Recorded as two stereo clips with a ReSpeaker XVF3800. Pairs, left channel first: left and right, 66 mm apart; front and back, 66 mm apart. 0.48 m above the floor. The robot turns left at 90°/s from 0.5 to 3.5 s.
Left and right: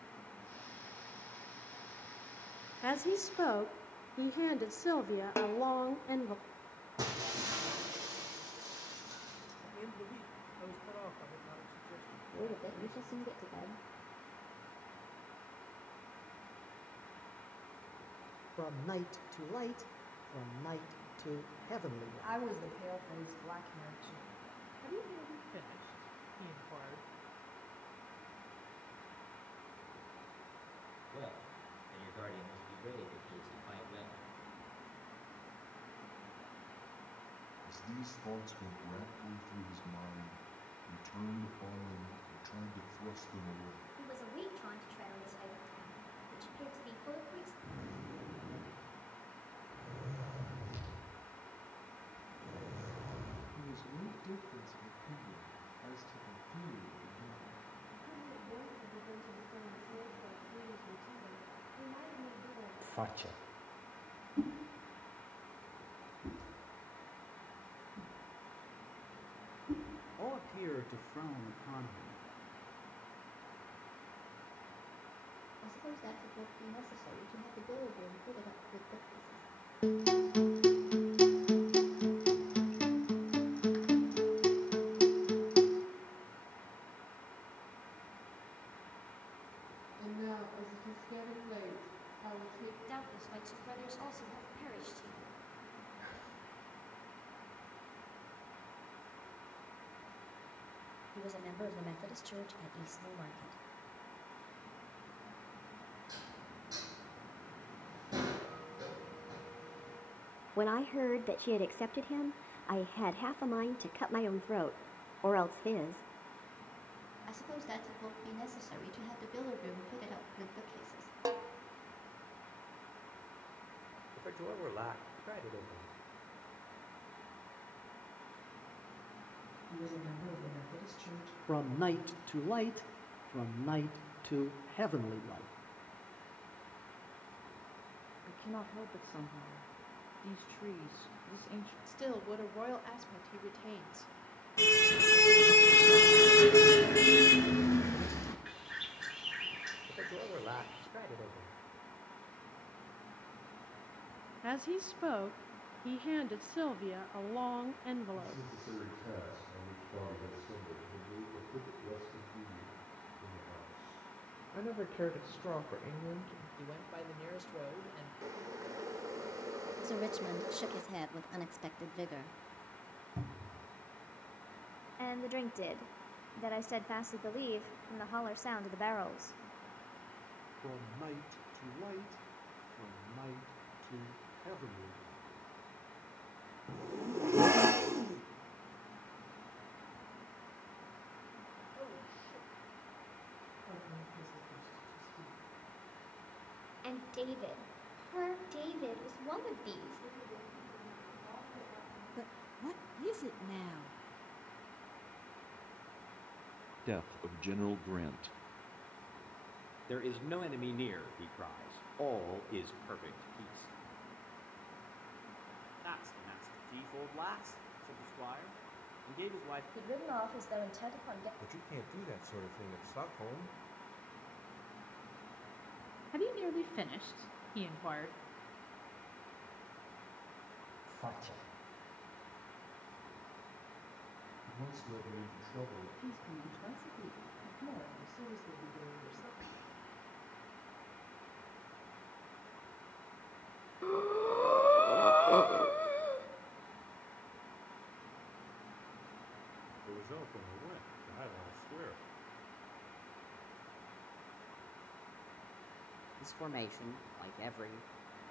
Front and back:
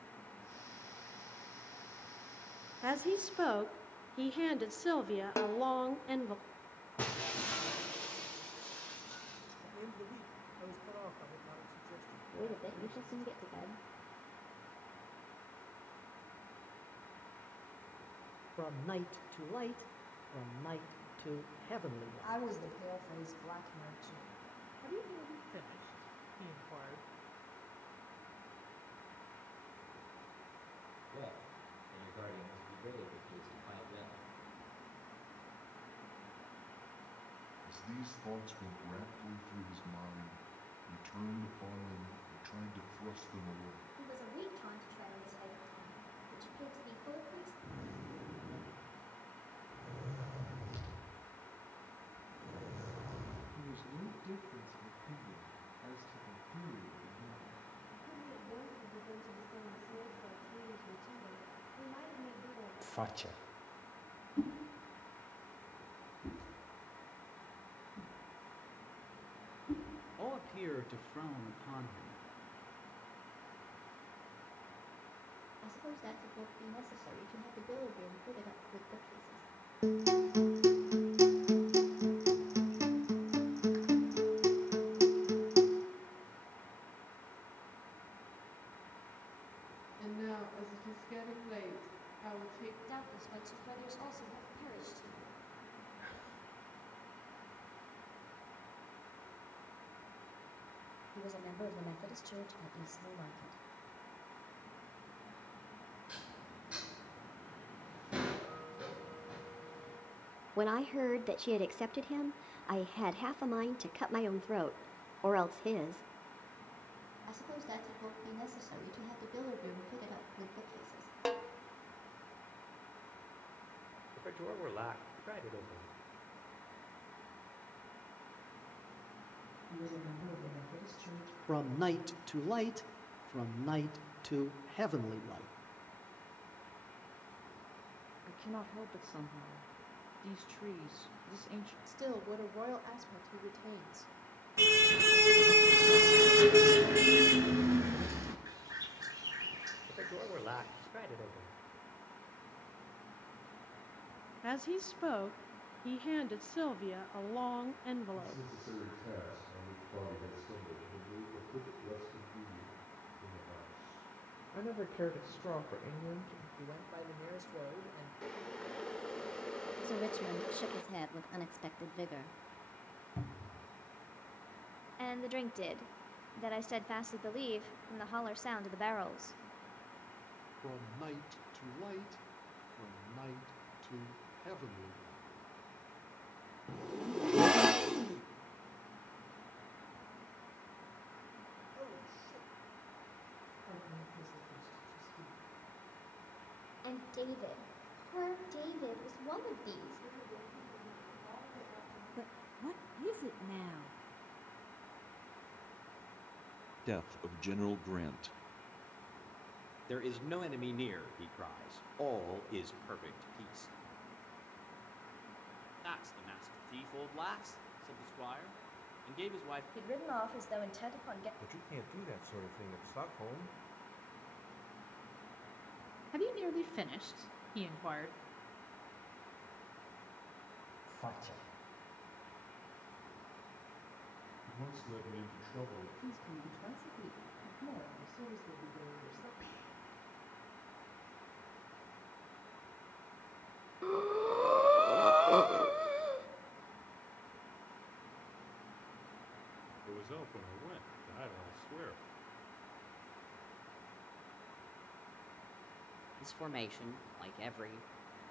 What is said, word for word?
As he spoke, he handed Sylvia a long envelope. End of the week. I was cut off by hypnotic suggestion. Wait a bit, you shall soon get to bed. From night to light, from night to heavenly light. I was the pale-faced black merchant. Have you already finished? He inquired. Well, then your guardian must be ready if he is to fight well. As these thoughts went rapidly through his mind, he turned upon them and tried to thrust them away. He was a week trying to tread on his favorite path, which appeared to be full of priests. There was no difference in opinion as to the theory of the matter. Could we have warned him he'd go to descend the slow slopes leading to the timber, we might have made little of it. Faccia. All appeared to frown upon him. I suppose that it will be necessary to have the billet room fitted up with bookcases. And now, as it is getting late, I will take... Doubtless Fletcher's brothers also have perished here. He was a member of the Methodist Church at East Newmarket. When I heard that she had accepted him, I had half a mind to cut my own throat, or else his. I suppose that it will be necessary to have the billet room fitted up with bookcases. If her door were locked, he pried it open. He was a member of the Methodist Church. From night to light, from night to heavenly light. I cannot help it somehow. These trees, this ancient... Still, what a royal aspect he retains. If the door were locked, he pried it open. As he spoke, he handed Sylvia a long envelope. This necessary task on which Bobby had stumbled had made a quick west ingredient in the house. I never cared a straw for England. He went by the nearest road and... Sir Richmond shook his head with unexpected vigor. And the drink did, that I steadfastly believe from the holler sound of the barrels. From night to light, from night to heavenly light. Oh, shit. Archibald was the first to speak. And David, her David, was one of these. There have been people here all this afternoon. But what is it now? Death of General Grant. There is no enemy near, he cries. All is perfect peace. That's the master thief, old lass, said the squire, and gave his wife... He'd ridden off as though intent upon get... But you can't do that sort of thing at Stockholm. Have you nearly finished? He inquired. Faccia. He once led me into trouble. Please come in twice a week, and more if you seriously regard yourself. It was elf when I went, that I'll swear. This formation, like every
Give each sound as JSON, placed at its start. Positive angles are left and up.
{"t": 2.8, "sound": "a woman speaking", "azimuth_deg": 145, "distance_m": 1.1}
{"t": 5.4, "sound": "a snare drum", "azimuth_deg": 40, "distance_m": 1.4}
{"t": 7.0, "sound": "breaking glass", "azimuth_deg": -70, "distance_m": 6.0}
{"t": 9.6, "sound": "a man speaking", "azimuth_deg": 145, "distance_m": 2.0}
{"t": 12.3, "sound": "a woman speaking", "azimuth_deg": 55, "distance_m": 1.3}
{"t": 18.6, "sound": "a man speaking", "azimuth_deg": 55, "distance_m": 1.6}
{"t": 22.2, "sound": "a woman speaking", "azimuth_deg": -20, "distance_m": 3.0}
{"t": 24.8, "sound": "a woman speaking", "azimuth_deg": -135, "distance_m": 1.4}
{"t": 31.1, "sound": "a man speaking", "azimuth_deg": -170, "distance_m": 5.5}
{"t": 37.6, "sound": "a man speaking", "azimuth_deg": 105, "distance_m": 4.0}
{"t": 44.0, "sound": "a man speaking", "azimuth_deg": -170, "distance_m": 4.5}
{"t": 47.6, "sound": "a zipper", "azimuth_deg": -135, "distance_m": 9.5}
{"t": 53.5, "sound": "a man speaking", "azimuth_deg": 115, "distance_m": 4.0}
{"t": 58.0, "sound": "a woman speaking", "azimuth_deg": -80, "distance_m": 4.5}
{"t": 62.8, "sound": "a man speaking", "azimuth_deg": -95, "distance_m": 1.3}
{"t": 64.4, "sound": "a whoosh", "azimuth_deg": -75, "distance_m": 6.0}
{"t": 70.2, "sound": "a man speaking", "azimuth_deg": 70, "distance_m": 1.5}
{"t": 75.6, "sound": "a woman speaking", "azimuth_deg": 105, "distance_m": 3.0}
{"t": 79.8, "sound": "a guitar", "azimuth_deg": 155, "distance_m": 1.1}
{"t": 90.0, "sound": "a woman speaking", "azimuth_deg": -95, "distance_m": 7.5}
{"t": 92.8, "sound": "a woman speaking", "azimuth_deg": 10, "distance_m": 5.0}
{"t": 96.0, "sound": "whispering", "azimuth_deg": -130, "distance_m": 5.0}
{"t": 101.2, "sound": "a woman speaking", "azimuth_deg": -5, "distance_m": 2.5}
{"t": 106.1, "sound": "dishes clattering", "azimuth_deg": -110, "distance_m": 5.0}
{"t": 110.6, "sound": "a woman speaking", "azimuth_deg": 115, "distance_m": 0.7}
{"t": 117.3, "sound": "a woman speaking", "azimuth_deg": 175, "distance_m": 4.0}
{"t": 121.2, "sound": "a snare drum", "azimuth_deg": -95, "distance_m": 1.3}
{"t": 124.2, "sound": "a man speaking", "azimuth_deg": -120, "distance_m": 2.0}
{"t": 129.7, "sound": "a woman speaking", "azimuth_deg": -175, "distance_m": 6.5}
{"t": 131.5, "sound": "a man speaking", "azimuth_deg": 90, "distance_m": 1.4}
{"t": 138.3, "sound": "a woman speaking", "azimuth_deg": 120, "distance_m": 1.2}
{"t": 141.9, "sound": "a woman speaking", "azimuth_deg": 170, "distance_m": 1.8}
{"t": 144.6, "sound": "a car horn", "azimuth_deg": 135, "distance_m": 3.0}
{"t": 148.4, "sound": "a bird", "azimuth_deg": -170, "distance_m": 1.6}
{"t": 149.9, "sound": "a man speaking", "azimuth_deg": -110, "distance_m": 2.0}
{"t": 154.4, "sound": "a woman speaking", "azimuth_deg": -50, "distance_m": 0.8}
{"t": 158.2, "sound": "a man speaking", "azimuth_deg": -135, "distance_m": 9.0}
{"t": 164.5, "sound": "a woman speaking", "azimuth_deg": 25, "distance_m": 1.9}
{"t": 166.6, "sound": "a man speaking", "azimuth_deg": -175, "distance_m": 2.0}
{"t": 168.2, "sound": "boiling", "azimuth_deg": -75, "distance_m": 1.0}
{"t": 169.8, "sound": "a woman speaking", "azimuth_deg": -30, "distance_m": 1.0}
{"t": 173.2, "sound": "a cupboard door", "azimuth_deg": -60, "distance_m": 1.0}
{"t": 175.0, "sound": "a woman speaking", "azimuth_deg": 65, "distance_m": 0.9}
{"t": 180.6, "sound": "a man speaking", "azimuth_deg": -85, "distance_m": 1.6}
{"t": 186.7, "sound": "a zipper", "azimuth_deg": -105, "distance_m": 1.2}
{"t": 191.8, "sound": "a man speaking", "azimuth_deg": 155, "distance_m": 3.0}
{"t": 193.6, "sound": "a woman speaking", "azimuth_deg": -140, "distance_m": 9.5}
{"t": 196.8, "sound": "a woman speaking", "azimuth_deg": -10, "distance_m": 2.5}
{"t": 200.0, "sound": "a woman speaking", "azimuth_deg": -145, "distance_m": 6.5}
{"t": 202.2, "sound": "a woman speaking", "azimuth_deg": -160, "distance_m": 0.8}
{"t": 206.9, "sound": "a man speaking", "azimuth_deg": -75, "distance_m": 0.7}
{"t": 209.9, "sound": "a man speaking", "azimuth_deg": 70, "distance_m": 1.4}
{"t": 215.8, "sound": "a man speaking", "azimuth_deg": -95, "distance_m": 1.5}
{"t": 219.8, "sound": "a woman speaking", "azimuth_deg": -85, "distance_m": 2.5}
{"t": 221.4, "sound": "a man speaking", "azimuth_deg": 45, "distance_m": 1.9}
{"t": 226.1, "sound": "a woman speaking", "azimuth_deg": 115, "distance_m": 1.4}
{"t": 230.9, "sound": "a man speaking", "azimuth_deg": -45, "distance_m": 3.0}
{"t": 234.5, "sound": "a man speaking", "azimuth_deg": -70, "distance_m": 3.5}
{"t": 236.0, "sound": "a woman speaking", "azimuth_deg": 40, "distance_m": 3.5}
{"t": 238.0, "sound": "a woman speaking", "azimuth_deg": -175, "distance_m": 5.0}
{"t": 239.4, "sound": "whispering", "azimuth_deg": -50, "distance_m": 2.5}
{"t": 243.8, "sound": "breathing", "azimuth_deg": 120, "distance_m": 1.0}
{"t": 249.9, "sound": "a man speaking", "azimuth_deg": -110, "distance_m": 1.5}
{"t": 256.2, "sound": "a man speaking", "azimuth_deg": 80, "distance_m": 0.9}